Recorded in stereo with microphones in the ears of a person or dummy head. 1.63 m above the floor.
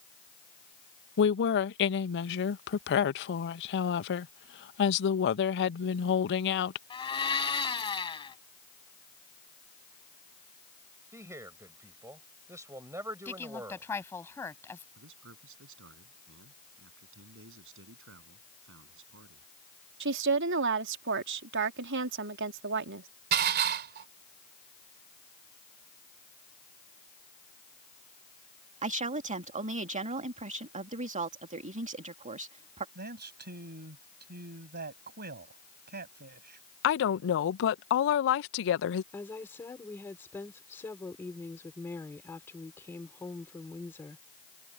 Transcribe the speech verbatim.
We were, in a measure, prepared for it, however, as the weather had been holding out. See here, good people. This will never do Dickie in the world. Looked a trifle hurt as... For this purpose they started, and, after ten days of steady travel, found his party. She stood in the latticed porch, dark and handsome against the whiteness. I shall attempt only a general impression of the result of their evening's intercourse. Thence to, to that quill, catfish. I don't know, but all our life together has... As I said, we had spent several evenings with Mary after we came home from Windsor.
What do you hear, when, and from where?
1.2 s a woman speaking: 65° left (ahead or behind)
6.9 s a blender: 20° left (ahead or behind)
11.1 s a man speaking: 25° right (ahead or behind)
13.2 s a woman speaking: 20° left (ahead or behind)
14.9 s a man speaking: 75° right (ahead or behind)
20.0 s a woman speaking: 70° right (ahead or behind)
23.3 s dishes clattering: 45° right (ahead or behind)
28.8 s a woman speaking: 45° right (ahead or behind)
33.0 s a man speaking: 60° right (ahead or behind)
36.8 s a woman speaking: 65° left (ahead or behind)
39.1 s a woman speaking: 20° left (ahead or behind)